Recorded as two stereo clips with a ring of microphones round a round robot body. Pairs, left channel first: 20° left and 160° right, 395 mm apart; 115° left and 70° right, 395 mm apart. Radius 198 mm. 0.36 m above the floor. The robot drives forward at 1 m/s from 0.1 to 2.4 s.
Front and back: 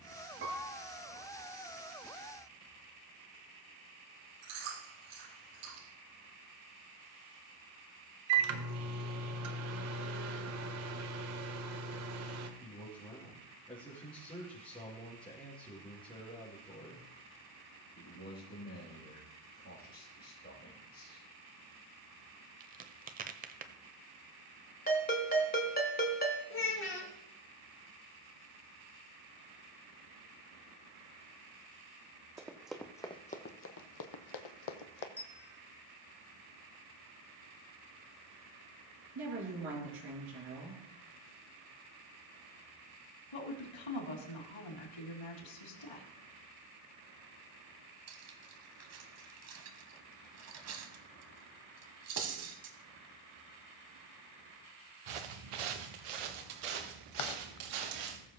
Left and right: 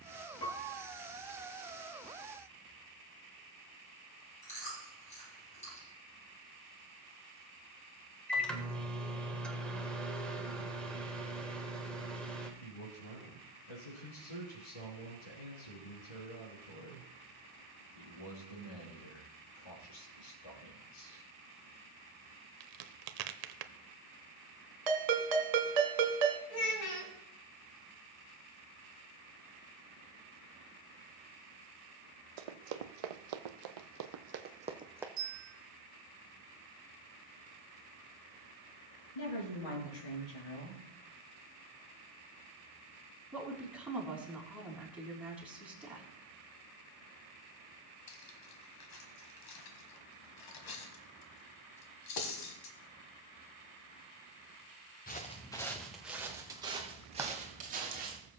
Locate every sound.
0.4 s a piano: 170° left, 1.5 m
4.4 s chewing: 175° right, 7 m
8.3 s a microwave: 160° right, 1.4 m
12.6 s a man speaking: 100° left, 4.5 m
17.9 s a man speaking: 90° left, 5.5 m
22.6 s a crack: 90° right, 0.8 m
24.9 s a ringtone: 45° right, 1.7 m
26.5 s a child speaking: 80° left, 3.5 m
32.4 s running footsteps: 75° right, 1.4 m; by 35.1 s 20° left, 1.3 m
35.2 s a bell: 60° right, 1.7 m
39.1 s a woman speaking: 145° left, 5 m
43.3 s a woman speaking: 20° left, 3.5 m
48.1 s cutlery clinking: 150° left, 1.5 m
55.1 s footsteps: straight behind, 1.5 m; by 58.2 s 135° right, 4 m
57.2 s writing: 15° left, 0.9 m